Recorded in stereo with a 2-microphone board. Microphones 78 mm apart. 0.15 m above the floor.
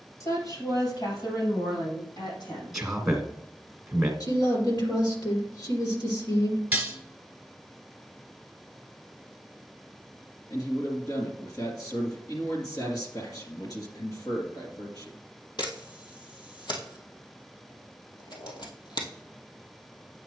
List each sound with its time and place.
0.2 s a woman speaking: 50° left (ahead or behind), 2 m; by 2.8 s 75° left (ahead or behind), 5.5 m
2.7 s a man speaking: 5° right (ahead or behind), 1.3 m
4.2 s a woman speaking: 60° left (ahead or behind), 3 m
6.7 s dishes clattering: 20° right (ahead or behind), 1.3 m
10.5 s a man speaking: 55° left (ahead or behind), 2.5 m
15.6 s a camera shutter: 70° left (ahead or behind), 1.6 m